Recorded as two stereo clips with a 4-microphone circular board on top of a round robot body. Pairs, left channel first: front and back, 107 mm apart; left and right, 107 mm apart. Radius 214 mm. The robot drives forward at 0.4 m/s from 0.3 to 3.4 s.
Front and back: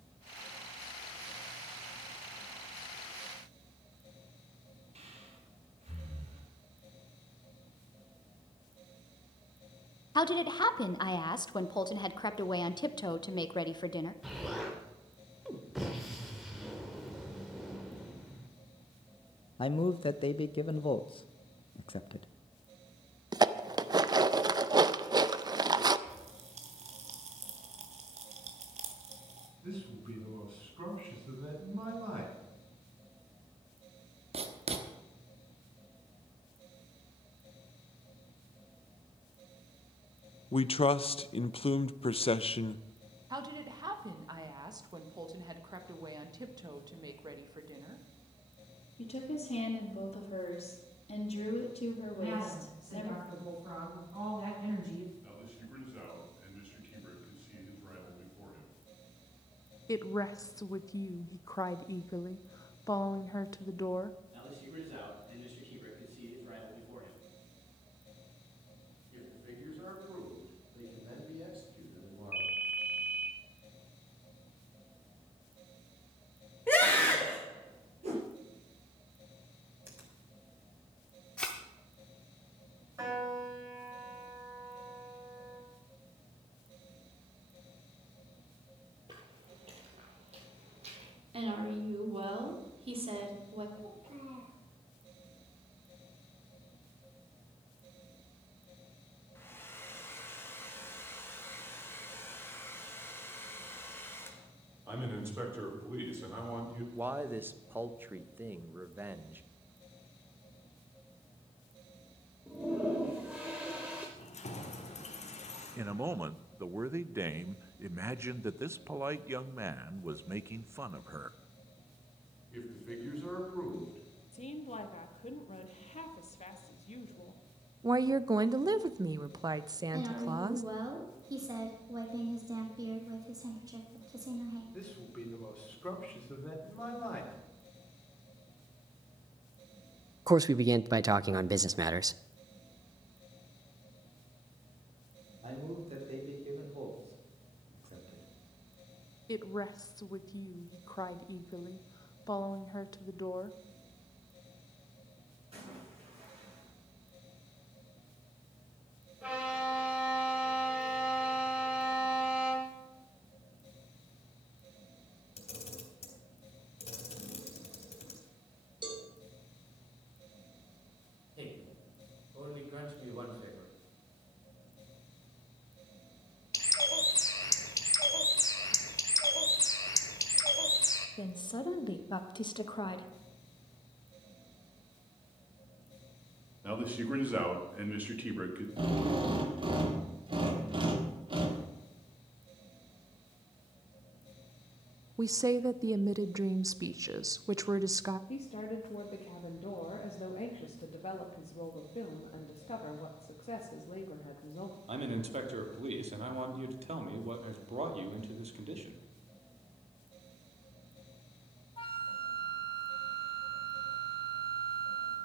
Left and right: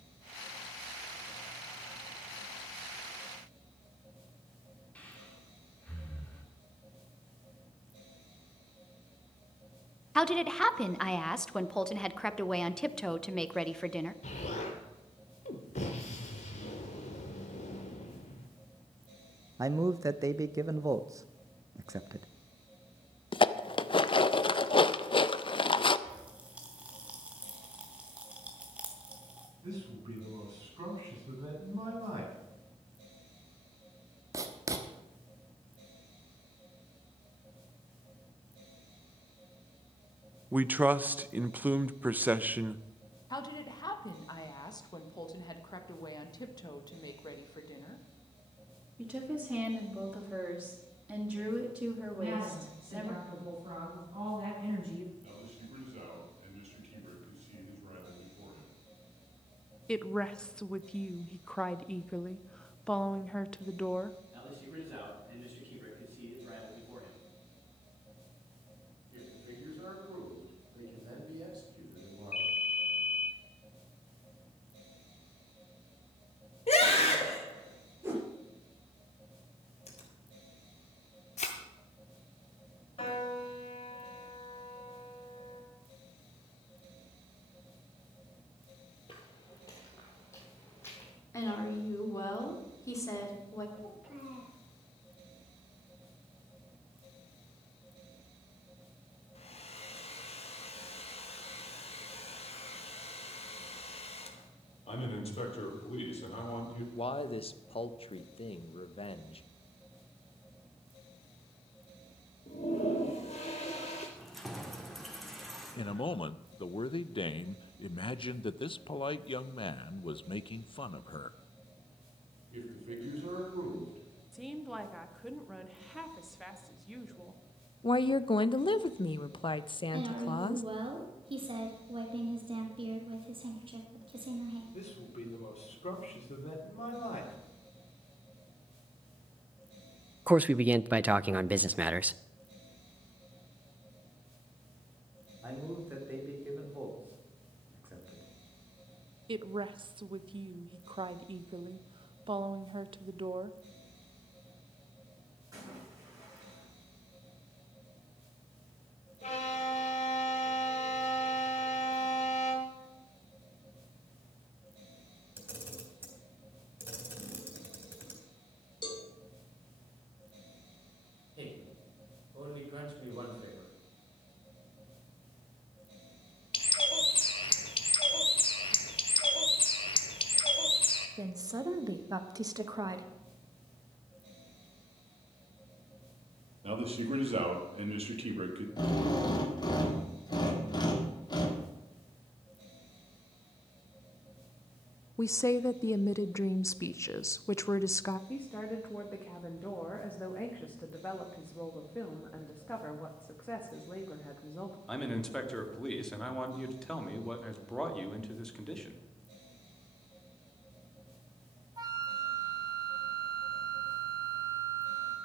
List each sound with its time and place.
5.0 s breathing: 165° left, 2.5 m
10.2 s a woman speaking: 5° left, 1.0 m
14.2 s an explosion: 95° left, 0.7 m
19.6 s a man speaking: 30° right, 0.5 m
23.3 s dishes clattering: 130° left, 0.5 m
26.1 s a pop: 170° right, 0.7 m
29.6 s a man speaking: 145° right, 9 m
34.3 s writing: 155° right, 1.2 m
40.5 s a man speaking: 20° right, 0.7 m
43.3 s a woman speaking: 135° left, 1.7 m
49.0 s a woman speaking: 10° right, 2.5 m
52.1 s a woman speaking: 130° right, 7 m
55.2 s a man speaking: 105° right, 5 m
59.9 s a woman speaking: 15° left, 0.8 m
64.3 s a man speaking: 165° right, 8 m
69.1 s a man speaking: 140° right, 6 m
72.3 s a ringtone: 105° left, 1.1 m
76.7 s a scream: 85° left, 3 m
78.0 s a whoosh: 160° right, 5 m
79.8 s a finger snap: 110° left, 4 m
81.4 s a thud: 80° left, 0.5 m
83.0 s a piano: 125° left, 4.5 m
89.1 s footsteps: 130° left, 0.9 m; by 91.1 s 160° left, 1.9 m
91.3 s a woman speaking: 150° left, 3 m
93.8 s a child speaking: 165° right, 8.5 m
99.3 s a hair dryer: 70° left, 1.6 m
104.9 s a man speaking: 110° left, 3.5 m
106.9 s a man speaking: 110° left, 1.0 m
112.5 s a toilet flushing: 100° left, 0.6 m
114.2 s keys jangling: straight ahead, 1.5 m
115.8 s a man speaking: 120° left, 0.7 m
122.5 s a man speaking: 85° right, 4 m
124.3 s a woman speaking: straight ahead, 1.4 m
127.8 s a woman speaking: 130° left, 0.6 m
129.9 s a woman speaking: 125° right, 2.0 m
134.7 s a man speaking: 80° left, 3 m
140.3 s a man speaking: 155° right, 0.6 m
145.4 s a man speaking: 165° right, 3.5 m
149.3 s a woman speaking: 55° right, 0.8 m
155.5 s a splash: 150° right, 8.5 m
159.2 s a violin: 100° left, 1.4 m
165.4 s a camera shutter: 20° right, 2.5 m
168.8 s a cowbell: 135° left, 3 m
171.4 s a man speaking: 135° right, 4.5 m
176.5 s a bird: 60° left, 1.4 m
181.2 s a woman speaking: 40° right, 1.4 m
186.6 s a man speaking: 105° right, 2.5 m
188.8 s a drill: 140° left, 1.7 m
195.2 s a woman speaking: 140° left, 0.6 m
198.3 s a woman speaking: 15° left, 1.4 m
204.9 s a man speaking: 175° left, 1.9 m
211.8 s a flute: 35° right, 2.5 m